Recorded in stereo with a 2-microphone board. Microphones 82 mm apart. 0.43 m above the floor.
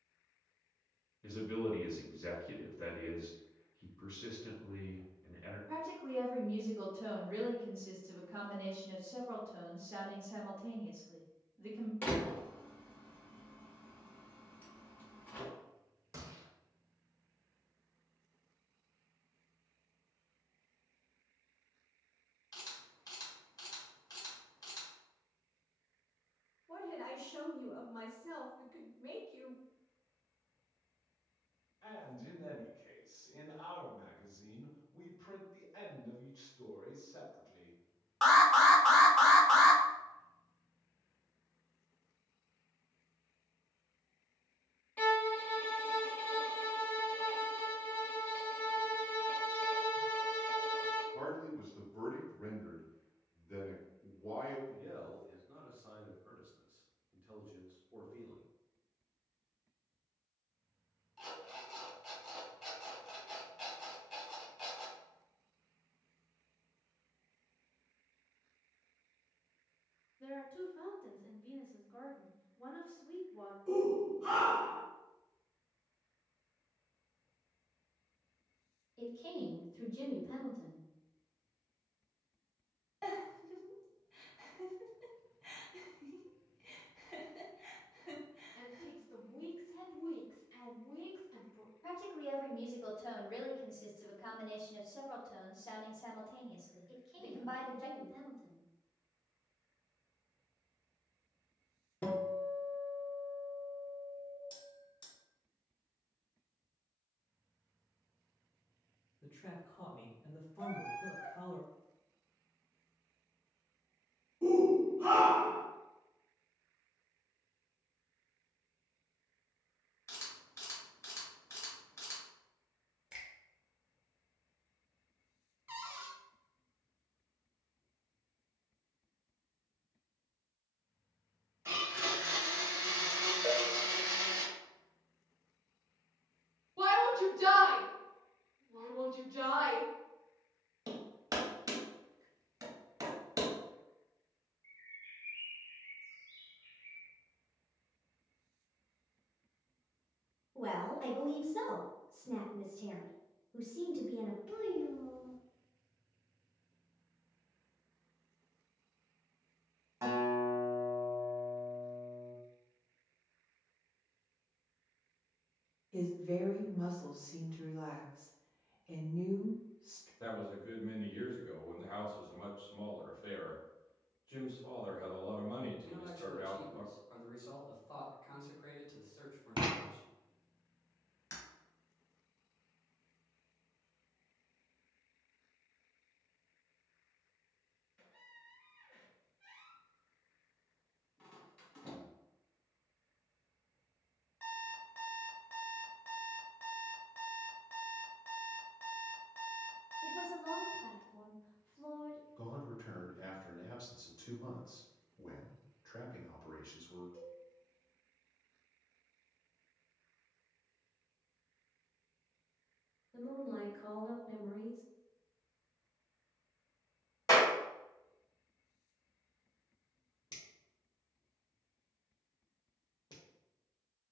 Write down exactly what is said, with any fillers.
His ability as executive, that is, he persistently and ener- Practically every musical tone really consists of a combination of several tones sounding simultaneously. The com- What had I shown you of myself that could make you? And in any case, in our magazine, we print the end of each story separately. Hardly was the verdict rendered than a wild yell is not a sign of earnestness, intelligence, or feeling. There are two fountains in Venus's garden, one of sweet water. It came through Jimmy Pendleton. And it takes them weeks and weeks and weeks and for Practically every musical tone really consists of a combination of several tones sounding simultaneously. It came the combined through effect- Jimmy Pendleton. The trap caught me, and the farmer put a collar. Why won't you die? Why won't you die? Well, I believe so, snapped Miss Terry, who seemed to be in a... His very muscles seemed to relax, and new... That was a good many years ago when the house was a much smaller affair. Jim's father had a lot of money too. He started out achievements are the result of thought consecrated to the search for knowledge. It was a long platform, floored... Gaunt returned after an absence of two months, when trapping operations were... The moonlight called up memories.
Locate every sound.
1.2 s a man speaking: 55° left (ahead or behind), 1.9 m
5.7 s a woman speaking: 30° right (ahead or behind), 0.9 m
12.0 s a door slam: 20° left (ahead or behind), 0.7 m
16.1 s a gunshot: 40° right (ahead or behind), 0.6 m
22.5 s a camera shutter: 45° left (ahead or behind), 1.3 m
26.7 s a woman speaking: 45° left (ahead or behind), 1.2 m
31.8 s a man speaking: 55° left (ahead or behind), 1.7 m
38.2 s an alarm: 5° left (ahead or behind), 0.6 m
45.0 s a violin: 20° left (ahead or behind), 0.6 m
51.1 s a man speaking: 25° left (ahead or behind), 1.2 m
54.7 s a man speaking: 20° right (ahead or behind), 0.9 m
61.2 s an alarm clock: centre (ahead or behind), 1.6 m
70.2 s a woman speaking: 15° left (ahead or behind), 0.8 m
73.7 s a shout: 5° right (ahead or behind), 1.8 m
79.0 s a woman speaking: 50° left (ahead or behind), 2.0 m
83.0 s a giggle: centre (ahead or behind), 1.4 m
88.5 s a woman speaking: 50° left (ahead or behind), 2.0 m
91.8 s a woman speaking: 50° left (ahead or behind), 1.2 m
96.9 s a woman speaking: centre (ahead or behind), 1.4 m
102.0 s a guitar: 20° left (ahead or behind), 0.6 m
104.5 s a bell: 80° left, 1.7 m
109.2 s a man speaking: 20° left (ahead or behind), 1.1 m
110.6 s a cat meowing: 20° left (ahead or behind), 1.1 m
114.4 s a shout: 25° right (ahead or behind), 1.0 m
120.1 s a camera shutter: 35° left (ahead or behind), 1.2 m
123.1 s a finger snap: 10° right (ahead or behind), 0.9 m
125.7 s a cupboard door: 25° right (ahead or behind), 0.5 m
131.7 s a blender: 30° right (ahead or behind), 0.9 m
133.4 s a cowbell: 50° right (ahead or behind), 0.7 m
136.8 s a shout: 50° right (ahead or behind), 1.4 m
140.9 s hammering: 45° right (ahead or behind), 0.6 m
144.6 s a bird: 30° left (ahead or behind), 0.7 m
150.6 s a woman speaking: 20° left (ahead or behind), 0.9 m
154.5 s a child speaking: 15° right (ahead or behind), 0.9 m
160.0 s a guitar: 35° right (ahead or behind), 1.0 m
165.9 s a woman speaking: 15° right (ahead or behind), 1.3 m
170.2 s a man speaking: 55° left (ahead or behind), 1.5 m
175.8 s a man speaking: 50° left (ahead or behind), 1.4 m
179.6 s writing: 75° right (ahead or behind), 0.9 m
181.3 s breaking glass: 40° left (ahead or behind), 1.3 m
188.0 s a squeak: 10° left (ahead or behind), 1.6 m
194.4 s an alarm clock: 25° left (ahead or behind), 0.8 m
200.0 s a woman speaking: 20° left (ahead or behind), 1.0 m
202.4 s a man speaking: 50° left (ahead or behind), 1.4 m
207.1 s a cowbell: 15° left (ahead or behind), 1.4 m
213.1 s a woman speaking: 40° left (ahead or behind), 1.7 m
217.3 s a clap: 45° left (ahead or behind), 1.4 m
220.3 s a finger snap: 60° left (ahead or behind), 1.0 m